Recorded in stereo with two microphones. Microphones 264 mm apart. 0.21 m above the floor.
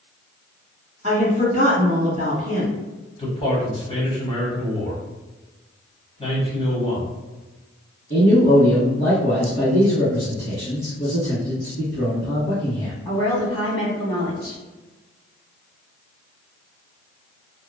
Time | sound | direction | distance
1.0 | a woman speaking | 30° right (ahead or behind) | 1.4 m
3.2 | a man speaking | 20° left (ahead or behind) | 1.0 m
8.1 | a man speaking | 50° left (ahead or behind) | 1.8 m
13.1 | a woman speaking | 20° left (ahead or behind) | 1.5 m